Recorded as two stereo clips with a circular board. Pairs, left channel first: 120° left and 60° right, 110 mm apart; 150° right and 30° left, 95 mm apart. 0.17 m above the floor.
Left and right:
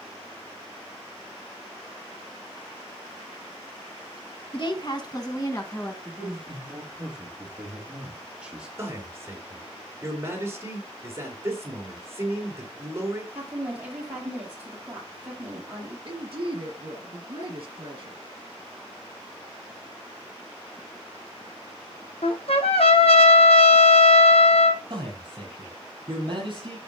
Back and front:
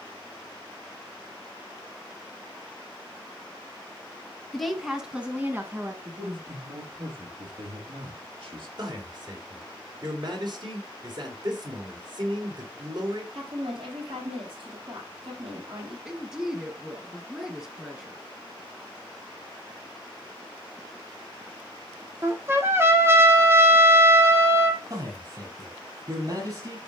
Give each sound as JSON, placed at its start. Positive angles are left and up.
{"t": 4.5, "sound": "a woman speaking", "azimuth_deg": 125, "distance_m": 1.7}
{"t": 6.0, "sound": "a man speaking", "azimuth_deg": 20, "distance_m": 3.5}
{"t": 8.8, "sound": "a man speaking", "azimuth_deg": 0, "distance_m": 3.5}
{"t": 13.3, "sound": "a woman speaking", "azimuth_deg": 15, "distance_m": 7.0}
{"t": 16.1, "sound": "a woman speaking", "azimuth_deg": -45, "distance_m": 1.8}
{"t": 22.2, "sound": "a trumpet", "azimuth_deg": 95, "distance_m": 1.3}
{"t": 24.9, "sound": "a man speaking", "azimuth_deg": -20, "distance_m": 7.5}